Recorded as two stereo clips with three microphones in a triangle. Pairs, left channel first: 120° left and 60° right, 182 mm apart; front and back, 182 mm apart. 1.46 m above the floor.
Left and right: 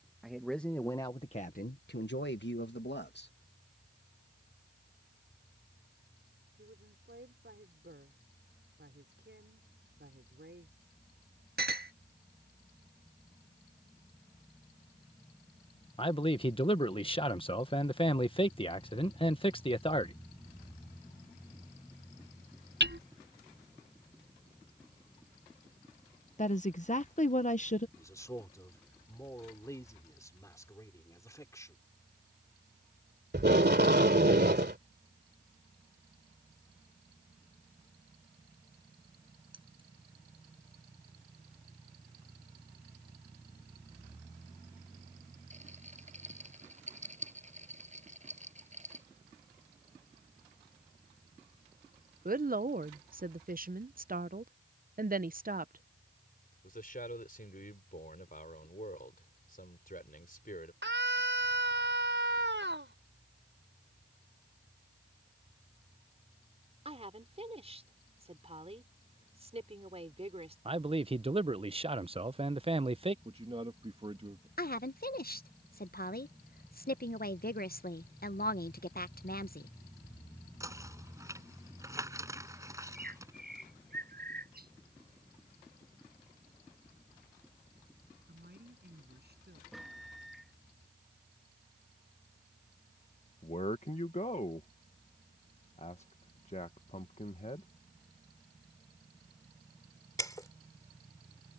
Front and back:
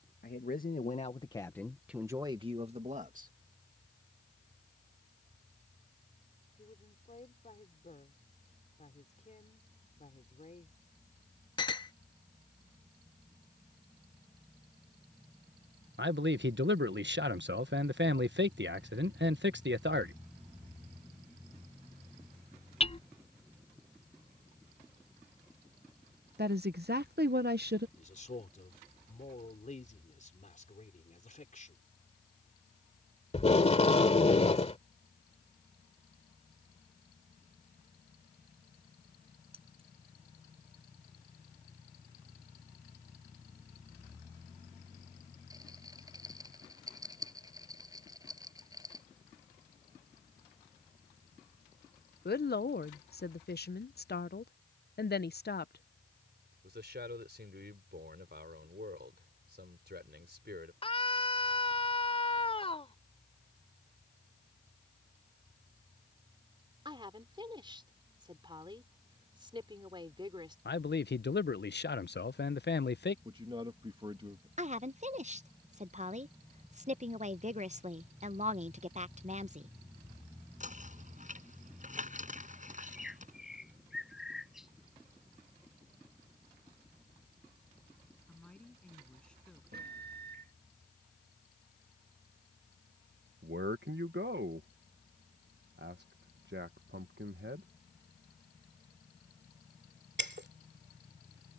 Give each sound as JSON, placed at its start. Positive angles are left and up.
{"t": 0.2, "sound": "a man speaking", "azimuth_deg": 25}
{"t": 6.6, "sound": "a woman speaking", "azimuth_deg": -50}
{"t": 11.6, "sound": "a clink", "azimuth_deg": -60}
{"t": 16.0, "sound": "a man speaking", "azimuth_deg": 180}
{"t": 22.8, "sound": "hammering", "azimuth_deg": -55}
{"t": 26.4, "sound": "a woman speaking", "azimuth_deg": 165}
{"t": 28.0, "sound": "a man speaking", "azimuth_deg": 45}
{"t": 33.3, "sound": "tape being pulled", "azimuth_deg": -50}
{"t": 39.5, "sound": "keys jangling", "azimuth_deg": -125}
{"t": 45.5, "sound": "a rattle", "azimuth_deg": -110}
{"t": 52.2, "sound": "a woman speaking", "azimuth_deg": -25}
{"t": 56.6, "sound": "a man speaking", "azimuth_deg": 155}
{"t": 60.8, "sound": "a scream", "azimuth_deg": -60}
{"t": 66.8, "sound": "a woman speaking", "azimuth_deg": -115}
{"t": 70.7, "sound": "a man speaking", "azimuth_deg": 0}
{"t": 73.2, "sound": "a man speaking", "azimuth_deg": -120}
{"t": 74.6, "sound": "a woman speaking", "azimuth_deg": 140}
{"t": 80.6, "sound": "knocking", "azimuth_deg": -135}
{"t": 82.8, "sound": "a bird", "azimuth_deg": -90}
{"t": 88.3, "sound": "a woman speaking", "azimuth_deg": -85}
{"t": 89.7, "sound": "a microwave", "azimuth_deg": -150}
{"t": 93.4, "sound": "a man speaking", "azimuth_deg": 170}
{"t": 100.2, "sound": "breaking glass", "azimuth_deg": -170}